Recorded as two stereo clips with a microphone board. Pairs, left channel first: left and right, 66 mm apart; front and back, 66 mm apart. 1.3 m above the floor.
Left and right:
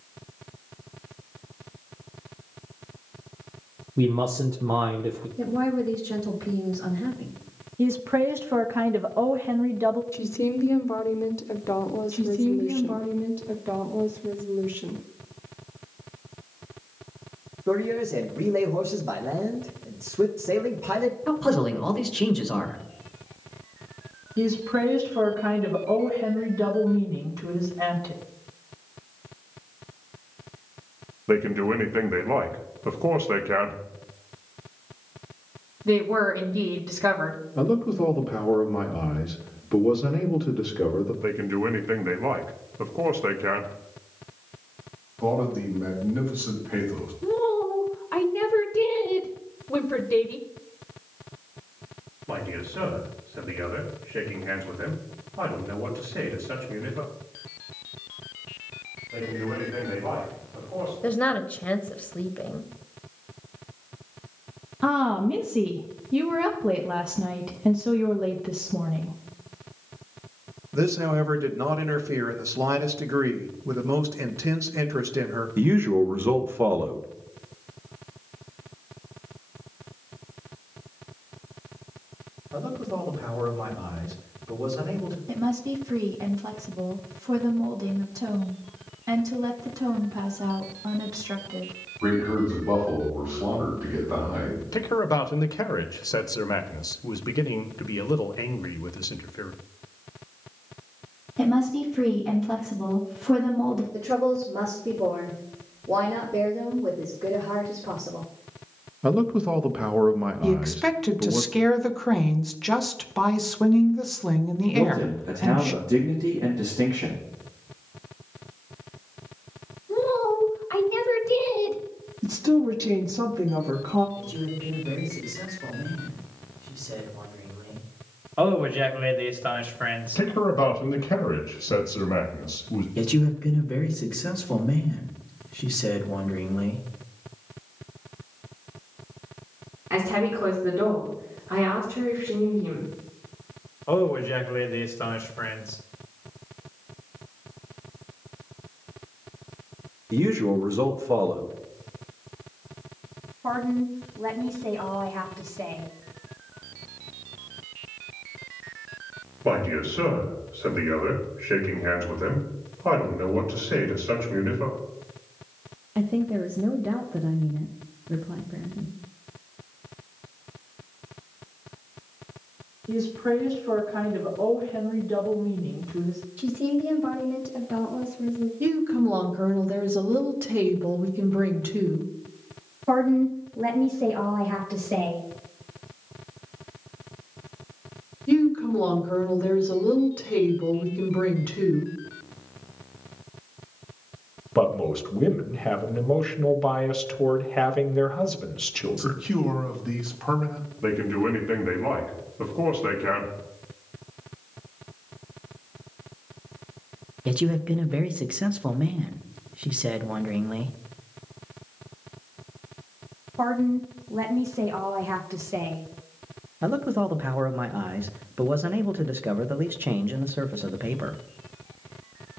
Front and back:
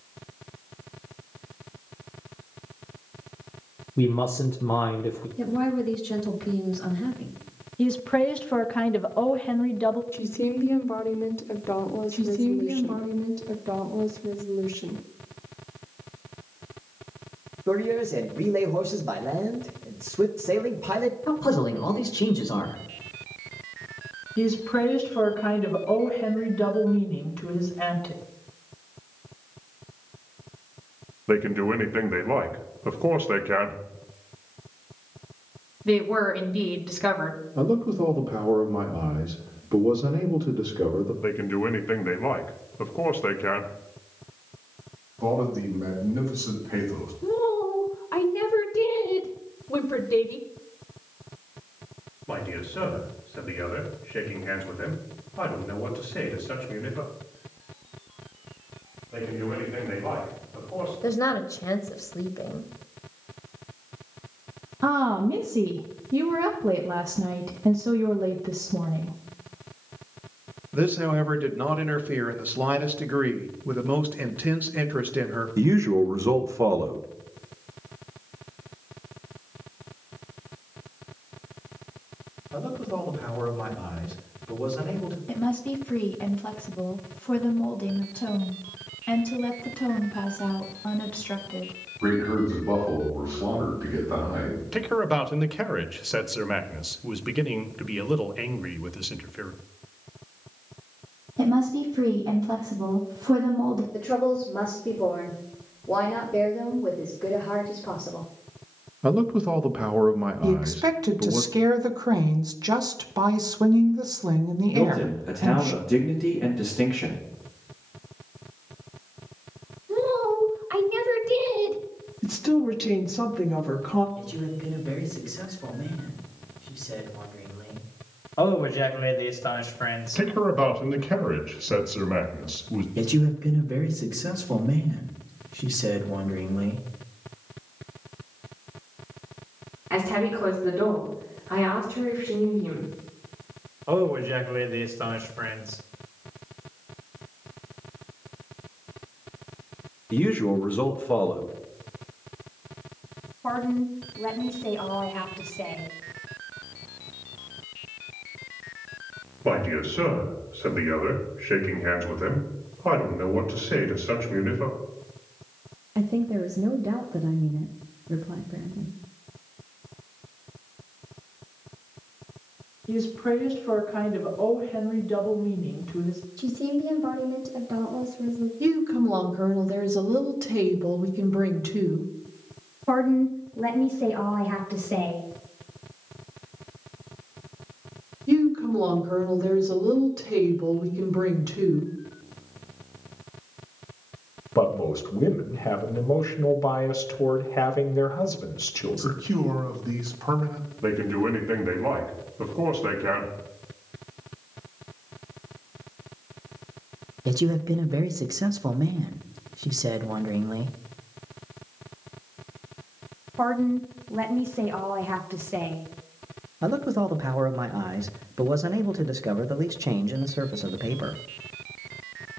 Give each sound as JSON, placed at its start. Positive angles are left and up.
{"t": 4.0, "sound": "a man speaking", "azimuth_deg": -55, "distance_m": 0.6}
{"t": 5.4, "sound": "a woman speaking", "azimuth_deg": -85, "distance_m": 3.5}
{"t": 7.8, "sound": "a woman speaking", "azimuth_deg": -65, "distance_m": 0.6}
{"t": 10.1, "sound": "a woman speaking", "azimuth_deg": 45, "distance_m": 0.6}
{"t": 12.1, "sound": "a woman speaking", "azimuth_deg": -145, "distance_m": 1.2}
{"t": 17.7, "sound": "a man speaking", "azimuth_deg": -135, "distance_m": 1.0}
{"t": 21.3, "sound": "a man speaking", "azimuth_deg": 5, "distance_m": 1.0}
{"t": 24.4, "sound": "a woman speaking", "azimuth_deg": -80, "distance_m": 1.9}
{"t": 31.3, "sound": "a man speaking", "azimuth_deg": -125, "distance_m": 0.8}
{"t": 35.9, "sound": "a woman speaking", "azimuth_deg": -95, "distance_m": 1.8}
{"t": 37.5, "sound": "a man speaking", "azimuth_deg": 180, "distance_m": 2.0}
{"t": 41.2, "sound": "a man speaking", "azimuth_deg": -50, "distance_m": 0.8}
{"t": 45.2, "sound": "a man speaking", "azimuth_deg": -145, "distance_m": 2.0}
{"t": 47.2, "sound": "a woman speaking", "azimuth_deg": 25, "distance_m": 0.7}
{"t": 52.3, "sound": "a man speaking", "azimuth_deg": -85, "distance_m": 2.5}
{"t": 59.1, "sound": "a man speaking", "azimuth_deg": -110, "distance_m": 4.0}
{"t": 61.0, "sound": "a woman speaking", "azimuth_deg": 25, "distance_m": 0.8}
{"t": 64.8, "sound": "a woman speaking", "azimuth_deg": -160, "distance_m": 0.6}
{"t": 70.7, "sound": "a man speaking", "azimuth_deg": -120, "distance_m": 0.8}
{"t": 75.6, "sound": "a man speaking", "azimuth_deg": -140, "distance_m": 0.7}
{"t": 82.5, "sound": "a man speaking", "azimuth_deg": -110, "distance_m": 3.0}
{"t": 85.3, "sound": "a woman speaking", "azimuth_deg": -70, "distance_m": 1.4}
{"t": 92.0, "sound": "a man speaking", "azimuth_deg": -140, "distance_m": 4.0}
{"t": 94.7, "sound": "a man speaking", "azimuth_deg": 95, "distance_m": 0.6}
{"t": 101.4, "sound": "a woman speaking", "azimuth_deg": -170, "distance_m": 1.6}
{"t": 103.9, "sound": "a woman speaking", "azimuth_deg": -90, "distance_m": 3.0}
{"t": 109.0, "sound": "a man speaking", "azimuth_deg": -130, "distance_m": 0.5}
{"t": 110.4, "sound": "a woman speaking", "azimuth_deg": 180, "distance_m": 0.7}
{"t": 114.7, "sound": "a man speaking", "azimuth_deg": -90, "distance_m": 1.7}
{"t": 119.9, "sound": "a woman speaking", "azimuth_deg": 130, "distance_m": 1.3}
{"t": 122.2, "sound": "a woman speaking", "azimuth_deg": -95, "distance_m": 1.9}
{"t": 124.2, "sound": "a man speaking", "azimuth_deg": -95, "distance_m": 3.5}
{"t": 128.4, "sound": "a man speaking", "azimuth_deg": -25, "distance_m": 1.1}
{"t": 130.2, "sound": "a man speaking", "azimuth_deg": 120, "distance_m": 0.9}
{"t": 132.9, "sound": "a man speaking", "azimuth_deg": 165, "distance_m": 1.5}
{"t": 139.9, "sound": "a woman speaking", "azimuth_deg": -130, "distance_m": 2.5}
{"t": 143.9, "sound": "a man speaking", "azimuth_deg": 135, "distance_m": 1.0}
{"t": 150.1, "sound": "a man speaking", "azimuth_deg": -65, "distance_m": 1.1}
{"t": 153.4, "sound": "a woman speaking", "azimuth_deg": -75, "distance_m": 2.0}
{"t": 159.4, "sound": "a man speaking", "azimuth_deg": -135, "distance_m": 4.5}
{"t": 165.9, "sound": "a woman speaking", "azimuth_deg": -145, "distance_m": 0.7}
{"t": 172.9, "sound": "a woman speaking", "azimuth_deg": -90, "distance_m": 4.0}
{"t": 176.4, "sound": "a woman speaking", "azimuth_deg": -155, "distance_m": 1.1}
{"t": 178.6, "sound": "a woman speaking", "azimuth_deg": -140, "distance_m": 1.5}
{"t": 182.9, "sound": "a woman speaking", "azimuth_deg": -125, "distance_m": 5.0}
{"t": 188.3, "sound": "a woman speaking", "azimuth_deg": 155, "distance_m": 1.9}
{"t": 194.6, "sound": "a man speaking", "azimuth_deg": 10, "distance_m": 1.1}
{"t": 199.0, "sound": "a man speaking", "azimuth_deg": -170, "distance_m": 1.5}
{"t": 200.8, "sound": "a man speaking", "azimuth_deg": -155, "distance_m": 1.2}
{"t": 207.2, "sound": "a man speaking", "azimuth_deg": -160, "distance_m": 0.5}
{"t": 213.4, "sound": "a woman speaking", "azimuth_deg": -125, "distance_m": 1.1}
{"t": 216.6, "sound": "a man speaking", "azimuth_deg": -145, "distance_m": 0.6}